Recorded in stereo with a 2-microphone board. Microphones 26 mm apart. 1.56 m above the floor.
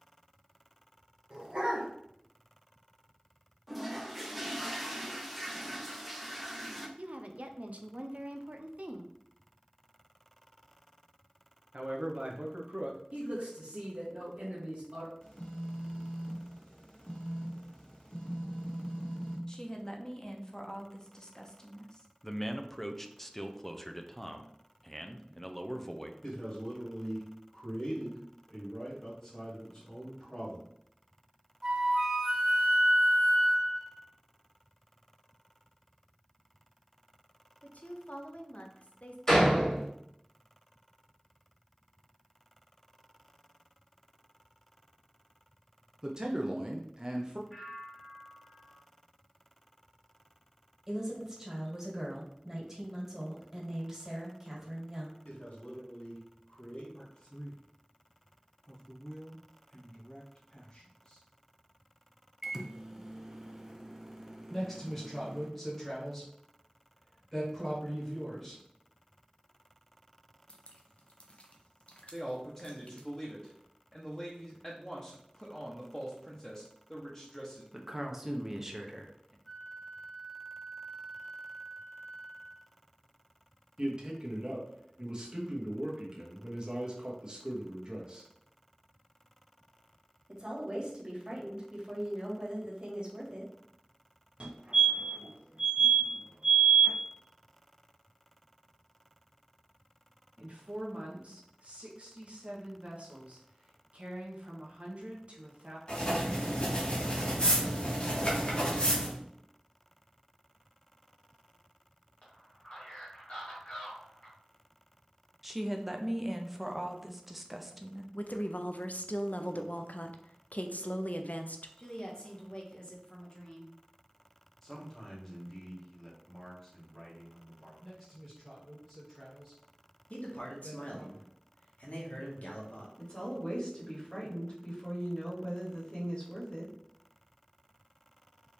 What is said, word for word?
You haven't yet mentioned one very important thing. However, by hook or crook, he looks to see that no enemies are... She had let me in for all this disgustingness. The man approached still closer to Tom, and, in a lower voice, it has literally created a right outside of its own problem. The two following months, they... The tenderloin and for... Elizabeth's child was a girl, nineteen months old, and named Sarah Catherine Young. It has literally created part three of the will and direct passions. Next, Miss Trotwood, said Travels, that property of yours. They all pretended to believe it, and the ladies at once put on the false princess, the rich dresses. But Carl soon reassured her. He had taken it up and was stooping to work again when his eyes caught the skirt of her dress. It's all a waste to be frightened before you know whether the thing is worth it. In four months, sixty-seven vessels, carrying from a hundred to a thousand. She had let me in for all this disgustingness. With the revolver still leveled at Walcott, Kate slowly advanced. Juliet seemed to wake as if from a dream. Sometimes, indeed, he left marks in writing on the bar. Next to Miss Trotwood, said Travels. He departed smiling, and they heard him gallop up. It's all a waste to be frightened before you know whether the thing is worth it.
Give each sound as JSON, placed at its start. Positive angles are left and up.
{"t": 1.3, "sound": "a dog barking", "side_deg": -40, "distance_m": 1.8}
{"t": 3.7, "sound": "a toilet flushing", "side_deg": -5, "distance_m": 0.7}
{"t": 7.0, "sound": "a woman speaking", "side_deg": -60, "distance_m": 0.6}
{"t": 11.7, "sound": "a man speaking", "side_deg": -60, "distance_m": 0.9}
{"t": 13.1, "sound": "a man speaking", "side_deg": -80, "distance_m": 1.3}
{"t": 15.2, "sound": "a phone buzzing", "side_deg": 50, "distance_m": 2.0}
{"t": 19.5, "sound": "a woman speaking", "side_deg": 25, "distance_m": 0.8}
{"t": 22.2, "sound": "a man speaking", "side_deg": 10, "distance_m": 0.5}
{"t": 26.2, "sound": "a man speaking", "side_deg": 10, "distance_m": 2.0}
{"t": 31.6, "sound": "a flute", "side_deg": -20, "distance_m": 1.5}
{"t": 37.6, "sound": "a woman speaking", "side_deg": 65, "distance_m": 0.8}
{"t": 39.3, "sound": "a door slam", "side_deg": 20, "distance_m": 2.0}
{"t": 46.0, "sound": "a man speaking", "side_deg": -25, "distance_m": 0.5}
{"t": 47.5, "sound": "a bell", "side_deg": 0, "distance_m": 2.0}
{"t": 50.9, "sound": "a woman speaking", "side_deg": -20, "distance_m": 1.8}
{"t": 55.2, "sound": "a man speaking", "side_deg": 65, "distance_m": 1.6}
{"t": 56.9, "sound": "a man speaking", "side_deg": 30, "distance_m": 1.3}
{"t": 62.4, "sound": "a microwave", "side_deg": -15, "distance_m": 0.5}
{"t": 64.5, "sound": "a man speaking", "side_deg": 0, "distance_m": 1.8}
{"t": 70.5, "sound": "dripping", "side_deg": 50, "distance_m": 0.8}
{"t": 72.1, "sound": "a man speaking", "side_deg": 10, "distance_m": 0.8}
{"t": 77.7, "sound": "a man speaking", "side_deg": -15, "distance_m": 0.8}
{"t": 79.5, "sound": "a flute", "side_deg": 15, "distance_m": 1.7}
{"t": 83.8, "sound": "a man speaking", "side_deg": -35, "distance_m": 1.2}
{"t": 90.3, "sound": "a woman speaking", "side_deg": -40, "distance_m": 1.7}
{"t": 94.4, "sound": "a fire alarm", "side_deg": -50, "distance_m": 1.6}
{"t": 100.4, "sound": "a woman speaking", "side_deg": -55, "distance_m": 1.1}
{"t": 105.9, "sound": "writing", "side_deg": 40, "distance_m": 1.4}
{"t": 112.2, "sound": "a man speaking", "side_deg": 50, "distance_m": 1.8}
{"t": 115.4, "sound": "a woman speaking", "side_deg": -5, "distance_m": 0.6}
{"t": 118.1, "sound": "a woman speaking", "side_deg": 80, "distance_m": 0.5}
{"t": 121.8, "sound": "a woman speaking", "side_deg": 40, "distance_m": 1.3}
{"t": 124.6, "sound": "a man speaking", "side_deg": 15, "distance_m": 1.8}
{"t": 127.8, "sound": "a man speaking", "side_deg": -5, "distance_m": 1.9}
{"t": 130.1, "sound": "a man speaking", "side_deg": 70, "distance_m": 1.2}
{"t": 133.0, "sound": "a woman speaking", "side_deg": 40, "distance_m": 2.0}